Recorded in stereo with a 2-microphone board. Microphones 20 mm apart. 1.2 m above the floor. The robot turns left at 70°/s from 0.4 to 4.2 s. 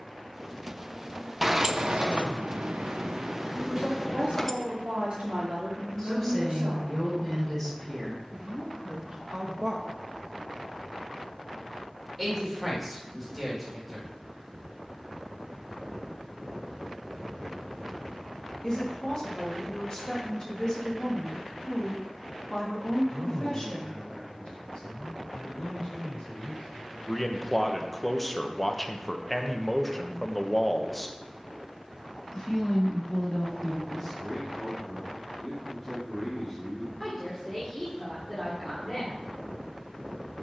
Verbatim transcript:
So saying the old man disappeared. eighty francs, Monsieur Inspector. Is it possible that you expect me to visit a woman who, by her own confession... Brienne plodded closer, watching for any motion from the walls. The feeling in Philadelphia is great comfort. Contemporaneously. I dare say he thought that I'd gone mad.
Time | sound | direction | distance
1.4 | a sliding door | 10° right (ahead or behind) | 0.5 m
3.5 | a woman speaking | 30° right | 2.5 m
6.0 | a woman speaking | 20° left (ahead or behind) | 3.5 m
8.3 | a woman speaking | 40° right (ahead or behind) | 1.0 m
12.2 | a man speaking | 5° left (ahead or behind) | 3.5 m
18.6 | a woman speaking | 40° left (ahead or behind) | 2 m
23.1 | a man speaking | 60° left (ahead or behind) | 4.5 m
27.1 | a man speaking | 5° left (ahead or behind) | 0.9 m
32.3 | a woman speaking | 40° left (ahead or behind) | 2.5 m
33.9 | a man speaking | 20° left (ahead or behind) | 2.5 m
37.0 | a woman speaking | centre (ahead or behind) | 3 m